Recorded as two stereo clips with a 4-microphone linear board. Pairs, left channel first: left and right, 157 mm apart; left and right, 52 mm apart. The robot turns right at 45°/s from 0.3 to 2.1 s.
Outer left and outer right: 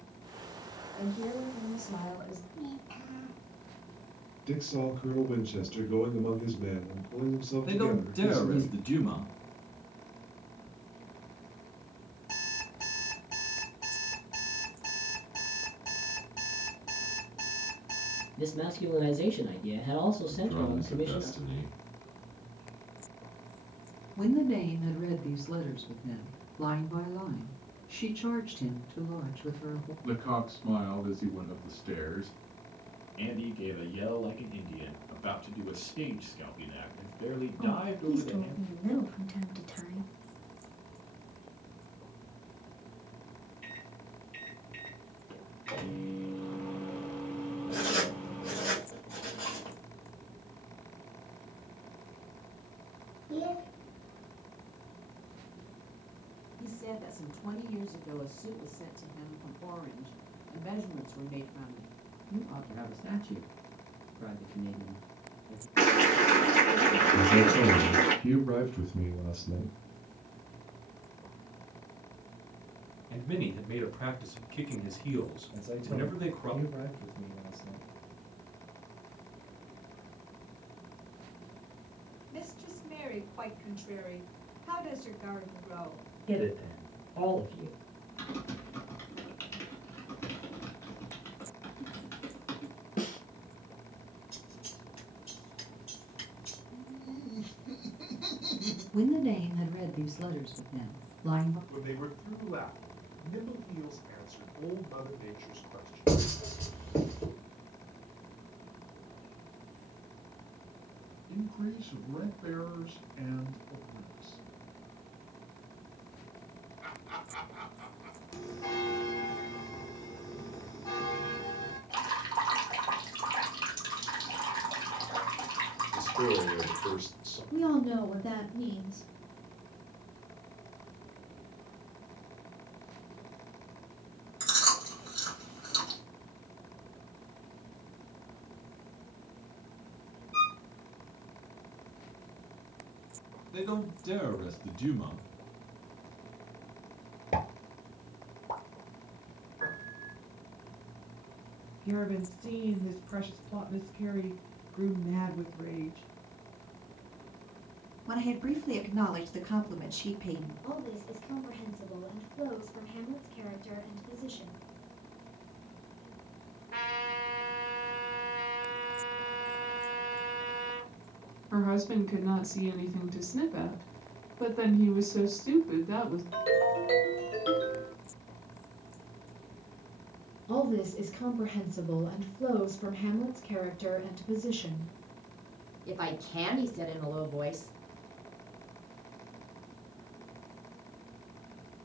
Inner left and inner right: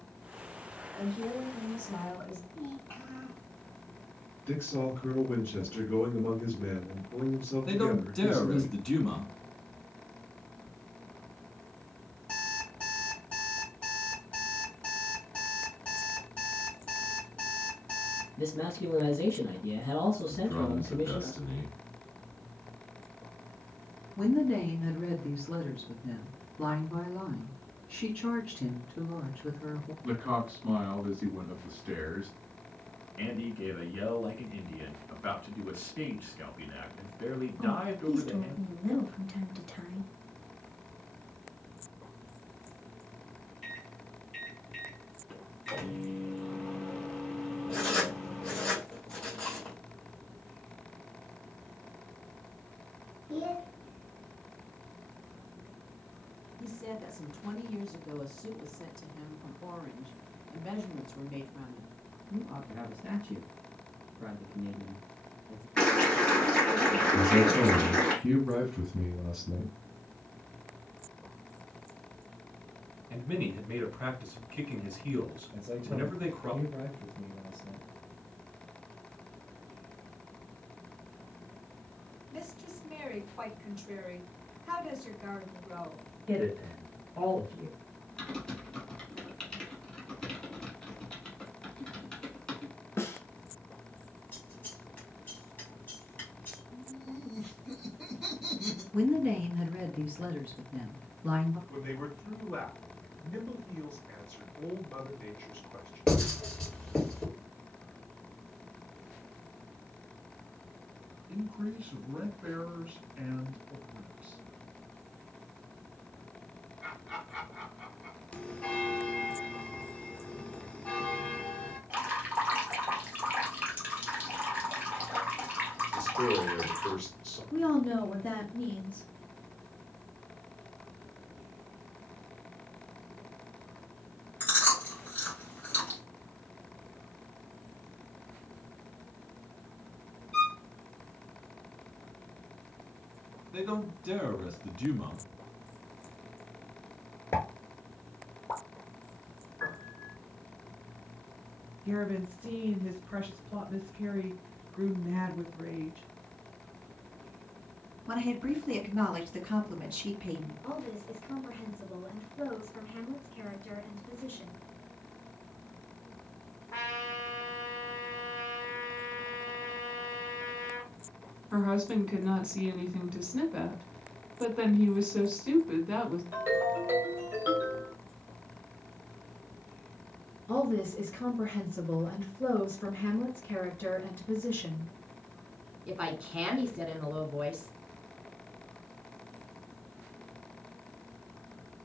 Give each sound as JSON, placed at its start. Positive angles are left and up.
{"t": 1.0, "sound": "a woman speaking", "azimuth_deg": 15, "distance_m": 1.9}
{"t": 2.5, "sound": "a child speaking", "side_deg": 35, "distance_m": 2.0}
{"t": 4.5, "sound": "a man speaking", "side_deg": 35, "distance_m": 2.5}
{"t": 7.7, "sound": "a man speaking", "side_deg": 10, "distance_m": 1.1}
{"t": 12.3, "sound": "an alarm clock", "side_deg": 20, "distance_m": 2.5}
{"t": 18.4, "sound": "a man speaking", "side_deg": 50, "distance_m": 1.9}
{"t": 20.3, "sound": "a man speaking", "side_deg": 40, "distance_m": 1.6}
{"t": 24.2, "sound": "a woman speaking", "side_deg": 20, "distance_m": 1.6}
{"t": 30.0, "sound": "a man speaking", "side_deg": -25, "distance_m": 2.5}
{"t": 33.2, "sound": "a man speaking", "side_deg": 45, "distance_m": 2.0}
{"t": 37.6, "sound": "a woman speaking", "side_deg": 5, "distance_m": 1.2}
{"t": 43.6, "sound": "a microwave", "side_deg": 10, "distance_m": 1.3}
{"t": 47.7, "sound": "writing", "side_deg": 20, "distance_m": 2.5}
{"t": 53.3, "sound": "a child speaking", "side_deg": -5, "distance_m": 1.5}
{"t": 56.6, "sound": "a woman speaking", "side_deg": 15, "distance_m": 1.1}
{"t": 62.3, "sound": "a man speaking", "side_deg": -25, "distance_m": 2.0}
{"t": 65.8, "sound": "a clap", "side_deg": 15, "distance_m": 2.5}
{"t": 67.1, "sound": "a man speaking", "side_deg": -5, "distance_m": 1.7}
{"t": 73.1, "sound": "a man speaking", "side_deg": -25, "distance_m": 1.6}
{"t": 75.5, "sound": "a man speaking", "side_deg": -20, "distance_m": 2.5}
{"t": 82.3, "sound": "a woman speaking", "side_deg": -10, "distance_m": 1.3}
{"t": 86.3, "sound": "a woman speaking", "side_deg": -15, "distance_m": 2.5}
{"t": 88.2, "sound": "typing on a keyboard", "side_deg": 15, "distance_m": 1.1}
{"t": 93.0, "sound": "a snare drum", "side_deg": 55, "distance_m": 0.8}
{"t": 94.3, "sound": "scissors", "side_deg": 35, "distance_m": 2.5}
{"t": 96.7, "sound": "laughter", "side_deg": -5, "distance_m": 2.5}
{"t": 98.9, "sound": "a woman speaking", "side_deg": -30, "distance_m": 2.0}
{"t": 101.7, "sound": "a man speaking", "side_deg": 25, "distance_m": 2.5}
{"t": 106.1, "sound": "writing", "side_deg": 10, "distance_m": 3.0}
{"t": 111.3, "sound": "a man speaking", "side_deg": -25, "distance_m": 1.2}
{"t": 116.8, "sound": "laughter", "side_deg": 0, "distance_m": 2.5}
{"t": 118.3, "sound": "a bell", "side_deg": 20, "distance_m": 0.6}
{"t": 121.9, "sound": "dripping", "side_deg": -25, "distance_m": 1.4}
{"t": 125.9, "sound": "a man speaking", "side_deg": 15, "distance_m": 3.0}
{"t": 127.5, "sound": "a woman speaking", "side_deg": 30, "distance_m": 1.6}
{"t": 134.4, "sound": "chewing", "side_deg": 35, "distance_m": 2.5}
{"t": 140.3, "sound": "a violin", "side_deg": 15, "distance_m": 1.6}
{"t": 143.5, "sound": "a man speaking", "side_deg": -30, "distance_m": 1.2}
{"t": 147.3, "sound": "a pop", "side_deg": 55, "distance_m": 0.7}
{"t": 149.6, "sound": "a piano", "side_deg": 40, "distance_m": 2.0}
{"t": 151.8, "sound": "a woman speaking", "side_deg": -30, "distance_m": 1.6}
{"t": 158.1, "sound": "a woman speaking", "side_deg": -20, "distance_m": 1.7}
{"t": 160.6, "sound": "a woman speaking", "side_deg": 40, "distance_m": 2.5}
{"t": 166.7, "sound": "a trumpet", "side_deg": 75, "distance_m": 2.0}
{"t": 171.5, "sound": "a woman speaking", "side_deg": -20, "distance_m": 1.0}
{"t": 176.3, "sound": "a ringtone", "side_deg": -40, "distance_m": 2.5}
{"t": 180.5, "sound": "a woman speaking", "side_deg": 40, "distance_m": 2.0}
{"t": 185.9, "sound": "a woman speaking", "side_deg": -25, "distance_m": 1.3}